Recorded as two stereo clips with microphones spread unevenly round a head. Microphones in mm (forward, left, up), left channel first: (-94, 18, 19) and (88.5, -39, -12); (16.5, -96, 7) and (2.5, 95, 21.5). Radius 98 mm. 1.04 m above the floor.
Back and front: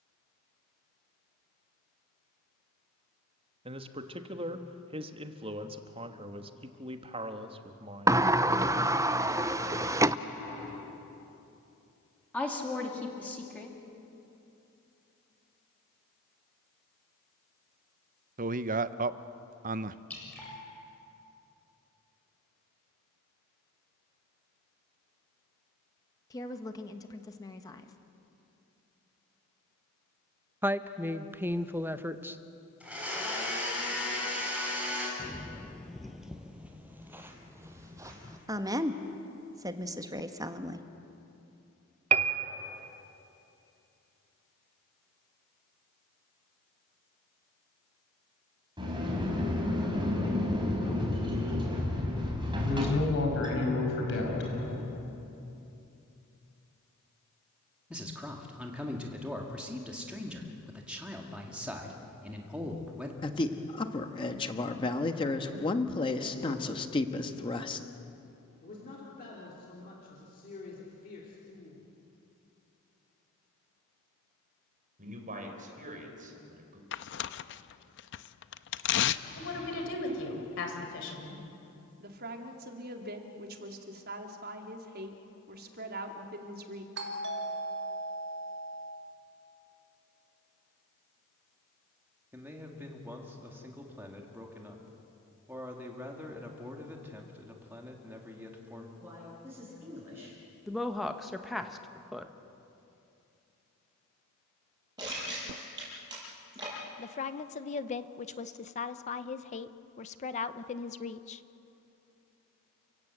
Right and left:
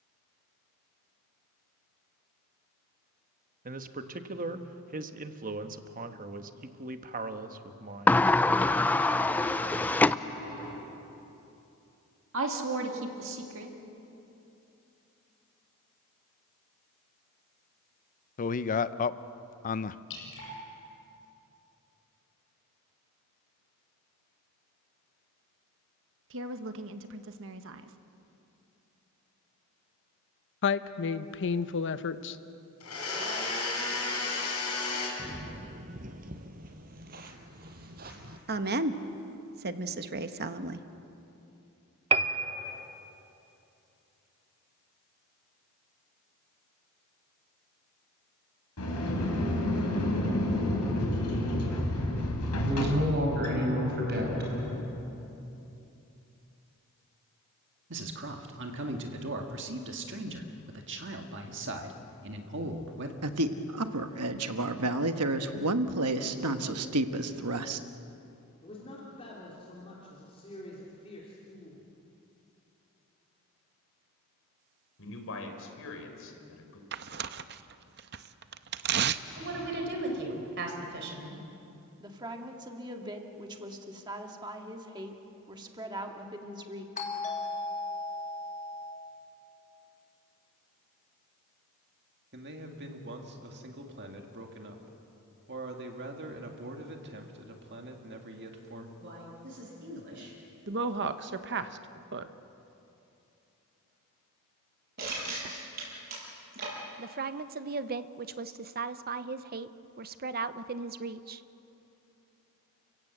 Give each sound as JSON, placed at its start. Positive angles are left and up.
{"t": 3.6, "sound": "a man speaking", "azimuth_deg": 45, "distance_m": 1.3}
{"t": 8.1, "sound": "a sliding door", "azimuth_deg": -25, "distance_m": 0.5}
{"t": 12.3, "sound": "a woman speaking", "azimuth_deg": 80, "distance_m": 2.5}
{"t": 18.4, "sound": "a man speaking", "azimuth_deg": -50, "distance_m": 0.7}
{"t": 20.1, "sound": "dripping", "azimuth_deg": -115, "distance_m": 7.5}
{"t": 26.3, "sound": "a woman speaking", "azimuth_deg": 85, "distance_m": 1.3}
{"t": 30.6, "sound": "a woman speaking", "azimuth_deg": -90, "distance_m": 0.8}
{"t": 32.8, "sound": "a blender", "azimuth_deg": -100, "distance_m": 7.0}
{"t": 35.2, "sound": "footsteps", "azimuth_deg": 110, "distance_m": 1.2}
{"t": 38.5, "sound": "a woman speaking", "azimuth_deg": 55, "distance_m": 1.1}
{"t": 42.1, "sound": "a piano", "azimuth_deg": 40, "distance_m": 0.8}
{"t": 48.8, "sound": "a sliding door", "azimuth_deg": -85, "distance_m": 5.0}
{"t": 52.6, "sound": "a man speaking", "azimuth_deg": 135, "distance_m": 5.5}
{"t": 57.9, "sound": "a man speaking", "azimuth_deg": 65, "distance_m": 2.0}
{"t": 63.2, "sound": "a man speaking", "azimuth_deg": 95, "distance_m": 1.4}
{"t": 68.6, "sound": "a man speaking", "azimuth_deg": -150, "distance_m": 3.5}
{"t": 75.0, "sound": "a man speaking", "azimuth_deg": -70, "distance_m": 4.0}
{"t": 76.9, "sound": "tearing paper", "azimuth_deg": 135, "distance_m": 0.7}
{"t": 79.4, "sound": "a woman speaking", "azimuth_deg": 130, "distance_m": 4.5}
{"t": 82.0, "sound": "a woman speaking", "azimuth_deg": 25, "distance_m": 2.0}
{"t": 87.0, "sound": "a doorbell", "azimuth_deg": -35, "distance_m": 3.0}
{"t": 92.3, "sound": "a man speaking", "azimuth_deg": 60, "distance_m": 2.5}
{"t": 99.0, "sound": "a man speaking", "azimuth_deg": 65, "distance_m": 8.5}
{"t": 100.7, "sound": "a woman speaking", "azimuth_deg": 70, "distance_m": 1.1}
{"t": 105.0, "sound": "crushing", "azimuth_deg": 55, "distance_m": 8.0}
{"t": 107.0, "sound": "a woman speaking", "azimuth_deg": 110, "distance_m": 0.8}